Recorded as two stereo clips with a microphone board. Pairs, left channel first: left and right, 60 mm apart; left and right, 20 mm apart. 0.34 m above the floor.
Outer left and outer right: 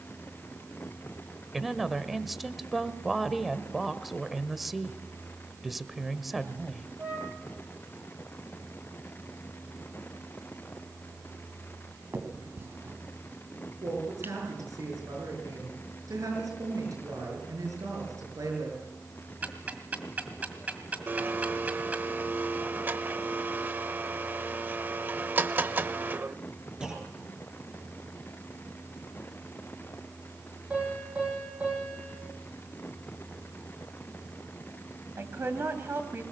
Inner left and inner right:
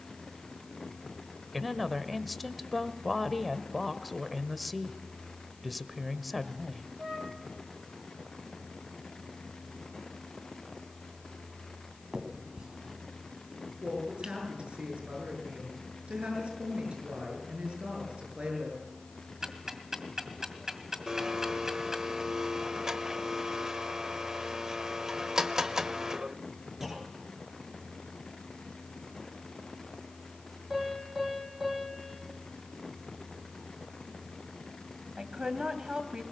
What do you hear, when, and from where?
1.5 s a woman speaking: 5° right (ahead or behind), 1.3 m
7.0 s a flute: 30° right (ahead or behind), 2.5 m
12.1 s a finger snap: 40° right (ahead or behind), 2.5 m
13.8 s a woman speaking: 75° right (ahead or behind), 6.5 m
19.4 s ticking: 25° right (ahead or behind), 1.7 m
21.1 s a blender: 35° right (ahead or behind), 0.9 m
26.8 s a clunk: 15° right (ahead or behind), 5 m
30.7 s a piano: 25° right (ahead or behind), 10 m
35.2 s a woman speaking: 45° right (ahead or behind), 2.5 m